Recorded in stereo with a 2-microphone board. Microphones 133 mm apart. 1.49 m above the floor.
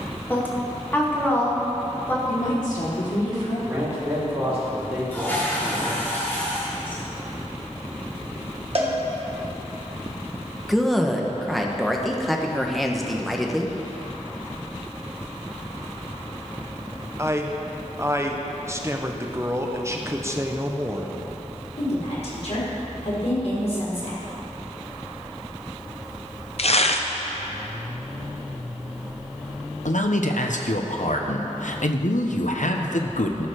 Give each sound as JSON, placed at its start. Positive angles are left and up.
{"t": 0.3, "sound": "a woman speaking", "side_deg": 15, "distance_m": 2.0}
{"t": 2.3, "sound": "a woman speaking", "side_deg": 85, "distance_m": 3.0}
{"t": 3.7, "sound": "a man speaking", "side_deg": -20, "distance_m": 2.5}
{"t": 5.1, "sound": "a toilet flushing", "side_deg": 15, "distance_m": 2.5}
{"t": 8.8, "sound": "a cowbell", "side_deg": -50, "distance_m": 1.6}
{"t": 10.7, "sound": "a man speaking", "side_deg": 0, "distance_m": 1.1}
{"t": 17.2, "sound": "a man speaking", "side_deg": -20, "distance_m": 1.0}
{"t": 21.8, "sound": "a woman speaking", "side_deg": 60, "distance_m": 4.5}
{"t": 26.6, "sound": "tearing paper", "side_deg": 55, "distance_m": 0.6}
{"t": 29.9, "sound": "a man speaking", "side_deg": 80, "distance_m": 0.9}